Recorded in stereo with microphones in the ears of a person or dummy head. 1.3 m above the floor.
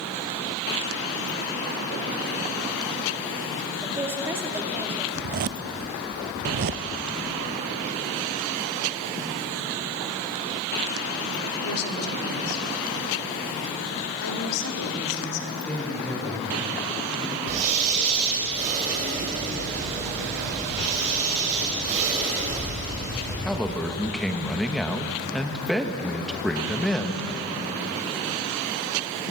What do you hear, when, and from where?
3.8 s a man speaking: 15° right (ahead or behind), 2.5 m
5.2 s a zipper: 40° right (ahead or behind), 0.6 m
11.6 s a woman speaking: 80° left, 3 m
15.5 s a man speaking: 5° left (ahead or behind), 5 m
17.5 s breathing: 35° right (ahead or behind), 8 m
23.4 s a man speaking: 5° left (ahead or behind), 1.2 m